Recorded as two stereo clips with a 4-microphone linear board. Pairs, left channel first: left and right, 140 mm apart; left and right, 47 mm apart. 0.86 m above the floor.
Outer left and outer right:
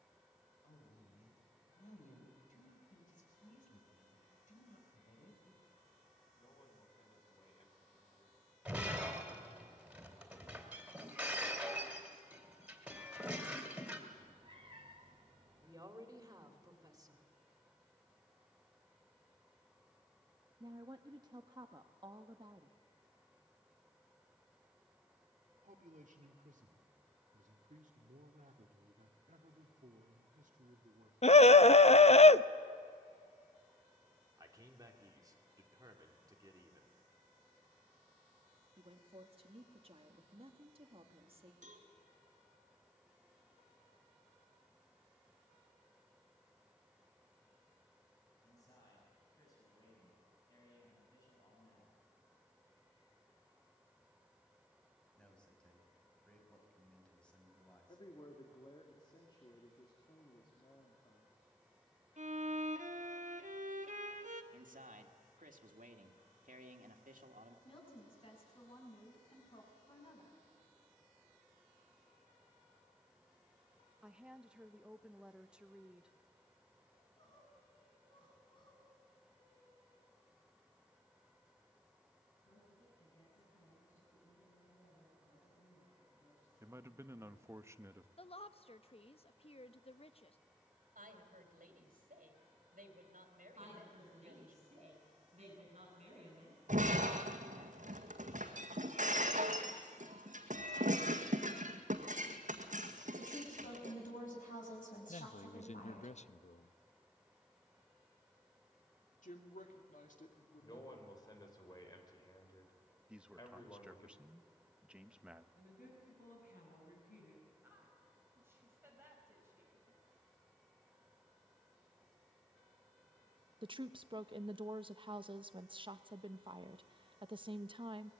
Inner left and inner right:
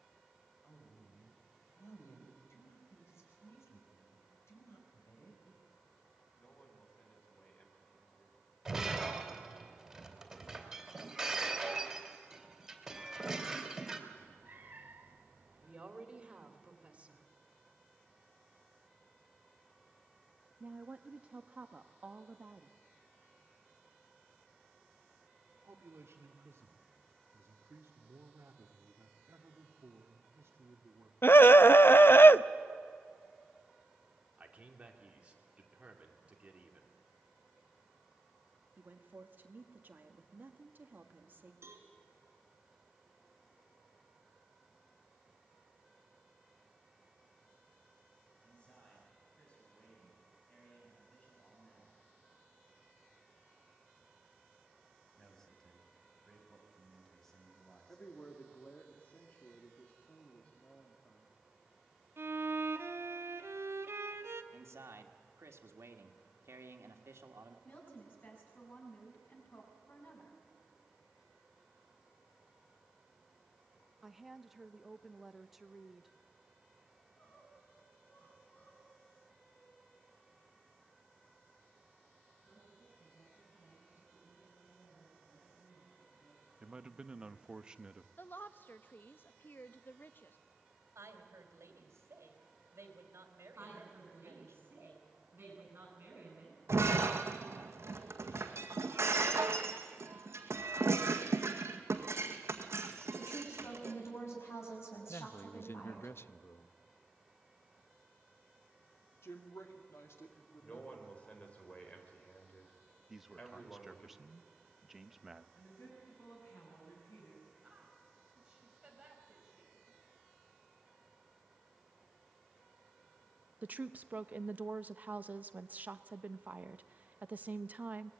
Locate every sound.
0.6 s a woman speaking: 70° left (ahead or behind), 5.5 m
6.3 s a man speaking: 40° left (ahead or behind), 5.5 m
8.7 s breaking glass: 10° right (ahead or behind), 2.5 m
14.1 s a cat meowing: 40° right (ahead or behind), 2 m
15.6 s a woman speaking: 25° right (ahead or behind), 2.5 m
20.6 s a woman speaking: 30° right (ahead or behind), 0.9 m
25.6 s a man speaking: 65° right (ahead or behind), 1.6 m
31.2 s a scream: 50° left (ahead or behind), 0.6 m
34.4 s a man speaking: 25° right (ahead or behind), 2.5 m
38.8 s a woman speaking: 45° right (ahead or behind), 1.7 m
41.6 s a cowbell: 60° right (ahead or behind), 3 m
48.4 s a man speaking: 25° left (ahead or behind), 6.5 m
55.2 s a man speaking: 5° left (ahead or behind), 4.5 m
57.9 s a man speaking: 35° left (ahead or behind), 2.5 m
62.2 s a violin: 65° right (ahead or behind), 1.1 m
64.5 s a man speaking: 75° right (ahead or behind), 1.9 m
67.7 s a woman speaking: 40° left (ahead or behind), 6 m
74.0 s a woman speaking: 5° right (ahead or behind), 0.9 m
76.9 s crying: 35° left (ahead or behind), 6.5 m
82.5 s a woman speaking: 65° left (ahead or behind), 8 m
86.6 s a man speaking: 20° right (ahead or behind), 0.7 m
88.2 s a woman speaking: 45° left (ahead or behind), 0.7 m
91.0 s a woman speaking: 75° right (ahead or behind), 3 m
93.6 s a woman speaking: 50° right (ahead or behind), 9.5 m
96.7 s breaking glass: 65° right (ahead or behind), 1.9 m
103.2 s a woman speaking: 75° left (ahead or behind), 5 m
105.1 s a man speaking: 55° left (ahead or behind), 0.6 m
109.2 s a woman speaking: 65° left (ahead or behind), 2.5 m
110.6 s a man speaking: 30° left (ahead or behind), 4 m
113.1 s a man speaking: 10° right (ahead or behind), 0.9 m
115.5 s a woman speaking: 80° left, 9.5 m
117.6 s a woman speaking: 15° right (ahead or behind), 5.5 m
123.6 s a woman speaking: 35° right (ahead or behind), 0.8 m